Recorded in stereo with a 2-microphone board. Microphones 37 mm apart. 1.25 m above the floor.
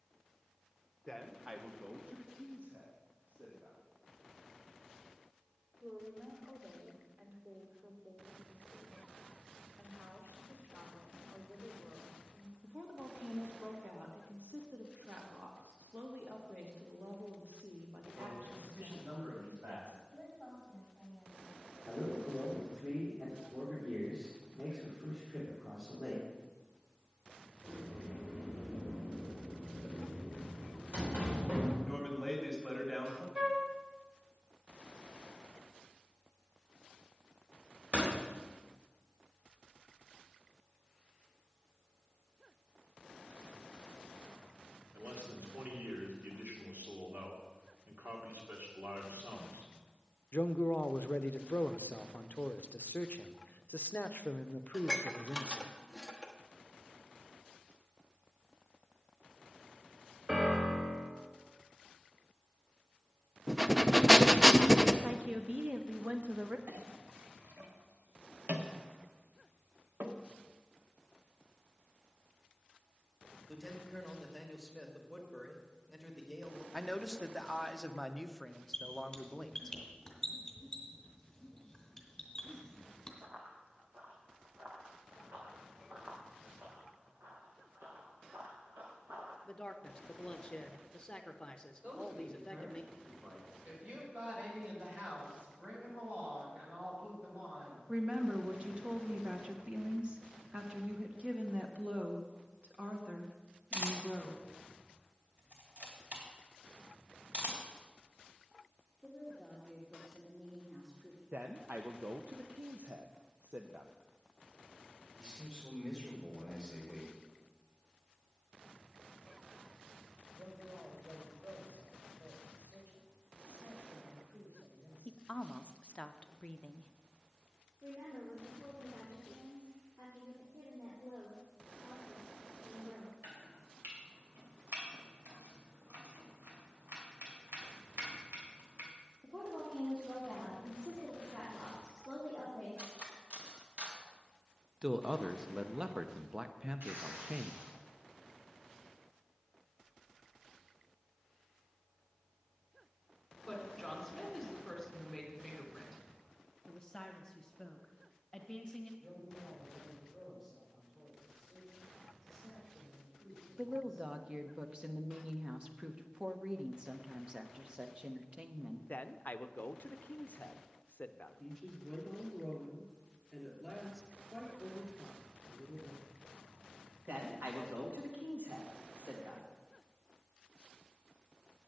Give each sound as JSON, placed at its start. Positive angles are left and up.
{"t": 1.1, "sound": "a man speaking", "side_deg": 10, "distance_m": 1.3}
{"t": 5.8, "sound": "a woman speaking", "side_deg": -60, "distance_m": 3.0}
{"t": 12.6, "sound": "a woman speaking", "side_deg": -50, "distance_m": 2.5}
{"t": 18.1, "sound": "a man speaking", "side_deg": -75, "distance_m": 6.0}
{"t": 20.1, "sound": "a woman speaking", "side_deg": -5, "distance_m": 5.5}
{"t": 21.9, "sound": "a man speaking", "side_deg": -25, "distance_m": 3.5}
{"t": 27.6, "sound": "a sliding door", "side_deg": -40, "distance_m": 3.5}
{"t": 31.8, "sound": "a man speaking", "side_deg": 0, "distance_m": 3.0}
{"t": 33.4, "sound": "a flute", "side_deg": -30, "distance_m": 1.4}
{"t": 37.9, "sound": "a door slam", "side_deg": -40, "distance_m": 4.0}
{"t": 44.9, "sound": "a man speaking", "side_deg": -70, "distance_m": 2.5}
{"t": 50.3, "sound": "a man speaking", "side_deg": 45, "distance_m": 0.6}
{"t": 54.7, "sound": "dishes clattering", "side_deg": -15, "distance_m": 1.1}
{"t": 60.3, "sound": "a piano", "side_deg": -25, "distance_m": 2.0}
{"t": 63.5, "sound": "breathing", "side_deg": -15, "distance_m": 0.6}
{"t": 65.0, "sound": "a woman speaking", "side_deg": -45, "distance_m": 0.6}
{"t": 66.7, "sound": "a clink", "side_deg": -60, "distance_m": 1.1}
{"t": 73.5, "sound": "a man speaking", "side_deg": 10, "distance_m": 1.6}
{"t": 76.7, "sound": "a man speaking", "side_deg": 5, "distance_m": 0.8}
{"t": 78.7, "sound": "a squeak", "side_deg": 10, "distance_m": 2.5}
{"t": 83.2, "sound": "running footsteps", "side_deg": -55, "distance_m": 2.5}
{"t": 89.5, "sound": "a man speaking", "side_deg": 25, "distance_m": 0.8}
{"t": 91.8, "sound": "a man speaking", "side_deg": -50, "distance_m": 4.5}
{"t": 93.7, "sound": "a woman speaking", "side_deg": -45, "distance_m": 6.0}
{"t": 97.9, "sound": "a woman speaking", "side_deg": -35, "distance_m": 1.5}
{"t": 103.7, "sound": "a camera shutter", "side_deg": -45, "distance_m": 2.5}
{"t": 109.0, "sound": "a woman speaking", "side_deg": -10, "distance_m": 1.9}
{"t": 111.3, "sound": "a man speaking", "side_deg": -55, "distance_m": 0.6}
{"t": 115.2, "sound": "a man speaking", "side_deg": -20, "distance_m": 4.5}
{"t": 120.3, "sound": "a man speaking", "side_deg": -70, "distance_m": 4.5}
{"t": 125.0, "sound": "a woman speaking", "side_deg": 35, "distance_m": 0.6}
{"t": 127.8, "sound": "a woman speaking", "side_deg": -70, "distance_m": 4.0}
{"t": 133.2, "sound": "chopping", "side_deg": -75, "distance_m": 3.0}
{"t": 139.2, "sound": "a woman speaking", "side_deg": -30, "distance_m": 3.0}
{"t": 142.8, "sound": "cutlery clinking", "side_deg": -40, "distance_m": 1.6}
{"t": 144.8, "sound": "a man speaking", "side_deg": -25, "distance_m": 0.5}
{"t": 146.8, "sound": "tearing paper", "side_deg": -80, "distance_m": 5.5}
{"t": 153.5, "sound": "a woman speaking", "side_deg": 5, "distance_m": 4.0}
{"t": 156.7, "sound": "a woman speaking", "side_deg": 20, "distance_m": 1.4}
{"t": 159.0, "sound": "a man speaking", "side_deg": -5, "distance_m": 4.0}
{"t": 163.6, "sound": "a woman speaking", "side_deg": -30, "distance_m": 1.0}
{"t": 168.9, "sound": "a man speaking", "side_deg": 55, "distance_m": 0.6}
{"t": 171.4, "sound": "a woman speaking", "side_deg": 10, "distance_m": 3.5}
{"t": 177.1, "sound": "a man speaking", "side_deg": -60, "distance_m": 2.5}